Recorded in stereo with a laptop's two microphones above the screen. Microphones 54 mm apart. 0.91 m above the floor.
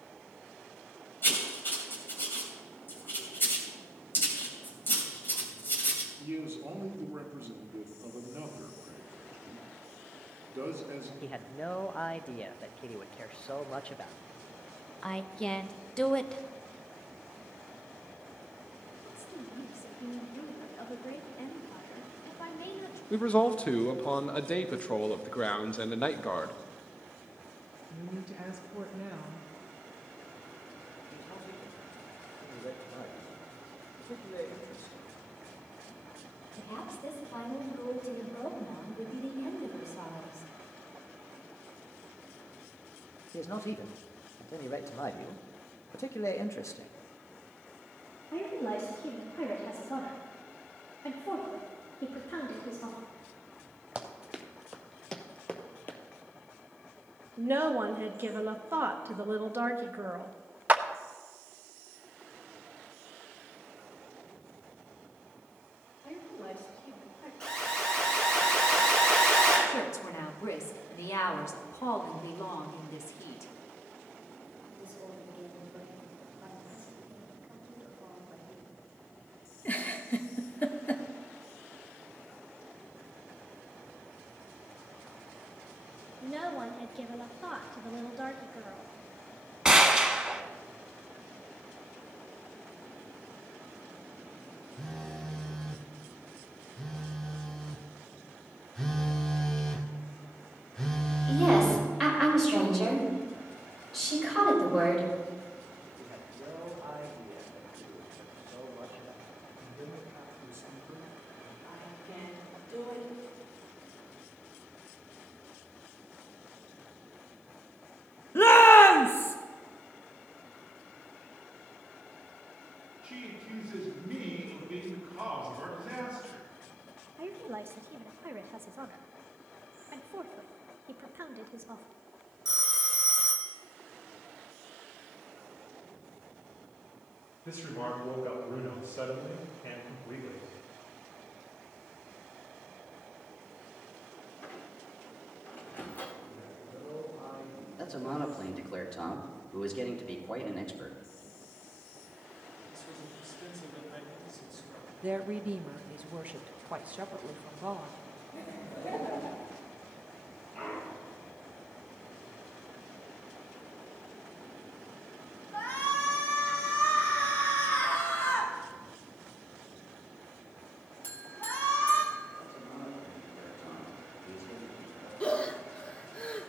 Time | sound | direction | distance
1.2 | writing | 45° left (ahead or behind) | 3 m
6.2 | a man speaking | 55° right (ahead or behind) | 1.5 m
11.2 | a man speaking | 25° left (ahead or behind) | 0.5 m
15.0 | a woman speaking | 20° left (ahead or behind) | 0.6 m
19.1 | a woman speaking | 60° left (ahead or behind) | 1.2 m
23.1 | a man speaking | 25° left (ahead or behind) | 0.7 m
27.9 | a woman speaking | 20° right (ahead or behind) | 1.0 m
31.1 | a man speaking | 50° left (ahead or behind) | 1.1 m
36.6 | a woman speaking | 85° left | 3.5 m
43.3 | a man speaking | 70° left (ahead or behind) | 0.7 m
48.3 | a woman speaking | 65° left (ahead or behind) | 1.5 m
54.0 | running footsteps | 20° right (ahead or behind) | 1.8 m
57.4 | a woman speaking | 50° right (ahead or behind) | 0.8 m
60.7 | a clap | 30° right (ahead or behind) | 0.6 m
66.0 | a woman speaking | 30° left (ahead or behind) | 3 m
67.4 | an alarm | 15° left (ahead or behind) | 4 m
69.7 | a woman speaking | 75° left (ahead or behind) | 1.4 m
74.7 | a woman speaking | 35° right (ahead or behind) | 2 m
79.7 | a giggle | 35° left (ahead or behind) | 0.6 m
86.2 | a woman speaking | centre (ahead or behind) | 1.0 m
89.7 | a gunshot | 15° right (ahead or behind) | 1.4 m
94.8 | a phone buzzing | 10° left (ahead or behind) | 0.9 m
101.3 | a woman speaking | centre (ahead or behind) | 4 m
106.0 | a man speaking | 50° right (ahead or behind) | 1.8 m
109.6 | a man speaking | 55° right (ahead or behind) | 1.8 m
111.6 | a woman speaking | 70° left (ahead or behind) | 5 m
118.3 | a shout | 50° left (ahead or behind) | 0.7 m
123.0 | a man speaking | 25° right (ahead or behind) | 2.5 m
127.2 | a woman speaking | 50° right (ahead or behind) | 0.7 m
132.4 | a phone ringing | 10° right (ahead or behind) | 2 m
137.4 | a man speaking | 85° left | 6 m
144.4 | a squeak | 45° left (ahead or behind) | 1.7 m
146.2 | a man speaking | 45° left (ahead or behind) | 6 m
147.8 | a man speaking | 15° left (ahead or behind) | 2 m
152.7 | a man speaking | 10° left (ahead or behind) | 2 m
155.0 | a woman speaking | 30° right (ahead or behind) | 0.8 m
158.3 | laughter | 70° left (ahead or behind) | 4 m
160.6 | a clunk | 25° left (ahead or behind) | 4 m
165.5 | a shout | 50° left (ahead or behind) | 2.5 m
171.0 | a buzzer | 40° left (ahead or behind) | 1.3 m
172.4 | a man speaking | 75° left (ahead or behind) | 5.5 m
175.2 | breathing | 25° left (ahead or behind) | 0.8 m